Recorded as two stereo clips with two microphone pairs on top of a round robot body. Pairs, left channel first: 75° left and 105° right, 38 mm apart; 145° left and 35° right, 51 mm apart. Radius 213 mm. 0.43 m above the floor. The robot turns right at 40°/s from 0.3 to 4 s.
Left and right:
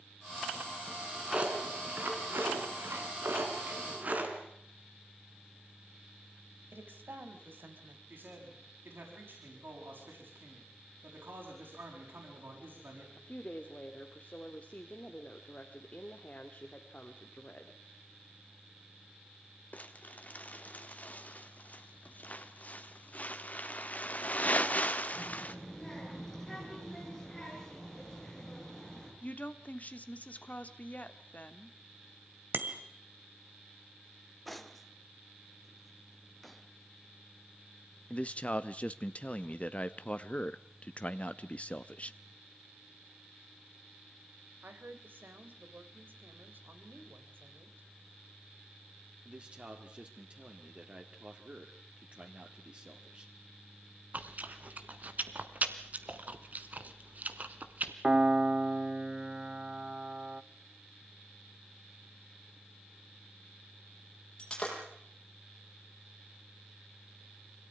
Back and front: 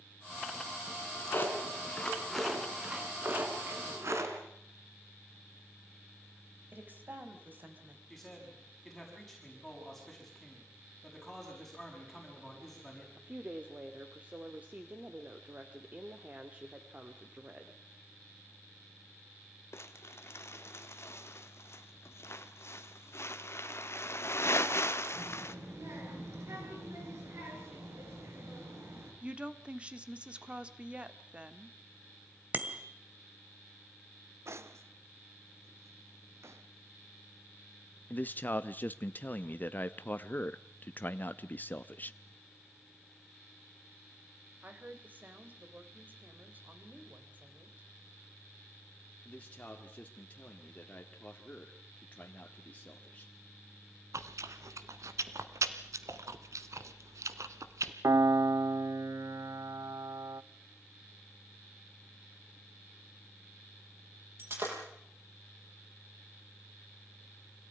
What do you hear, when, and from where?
0.9 s a drawer: 175° left, 3.5 m; by 4.3 s 60° right, 3.5 m
6.7 s a woman speaking: 80° right, 4 m
8.1 s a man speaking: 125° right, 5.5 m
13.2 s a woman speaking: 20° left, 1.9 m
19.7 s crumpling: 125° left, 1.8 m
25.1 s a child speaking: 5° right, 9 m
29.2 s a woman speaking: 30° left, 1.8 m
32.5 s a bicycle bell: 85° right, 2.5 m
34.5 s cutlery clinking: 15° right, 1.3 m
38.1 s a man speaking: 120° left, 0.8 m
44.6 s a woman speaking: 85° right, 3.5 m
49.2 s a man speaking: 145° right, 2 m
54.1 s chewing: 55° right, 1.2 m
58.0 s a piano: 35° right, 0.6 m
64.4 s breaking glass: 5° left, 7 m